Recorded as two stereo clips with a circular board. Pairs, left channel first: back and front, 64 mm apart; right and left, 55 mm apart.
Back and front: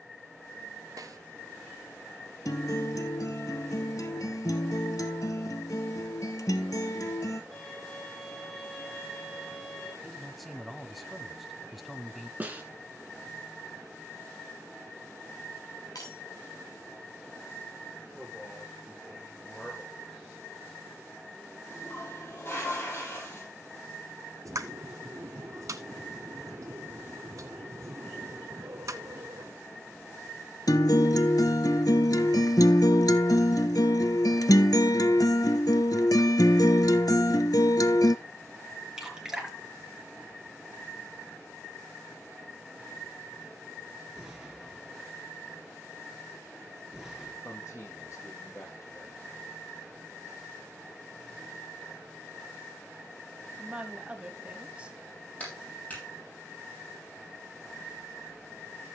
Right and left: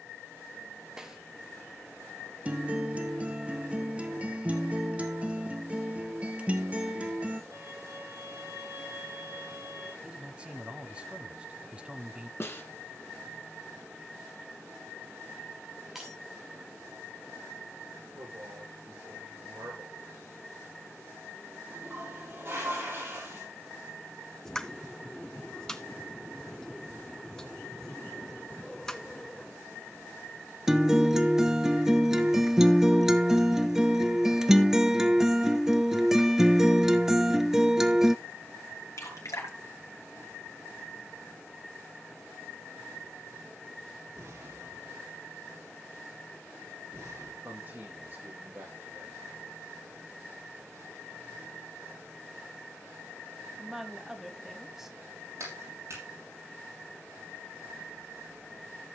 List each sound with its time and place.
1.0 s a snare drum: 10° left, 1.0 m
2.5 s a guitar: 155° left, 0.9 m
7.5 s a violin: 95° left, 7 m
10.0 s a man speaking: 90° left, 1.0 m
12.4 s a snare drum: 60° right, 1.8 m
15.9 s breaking glass: 175° left, 3.5 m
18.1 s a man speaking: 95° left, 5 m
21.7 s a toilet flushing: 135° left, 6.5 m
24.4 s a pop: 15° right, 0.7 m
30.7 s a guitar: 170° left, 0.6 m
39.0 s dripping: 80° right, 2.5 m
44.1 s an explosion: 85° left, 3 m
47.4 s a man speaking: 145° left, 8 m
53.6 s a woman speaking: 20° left, 1.1 m
55.4 s a clap: 115° left, 5.5 m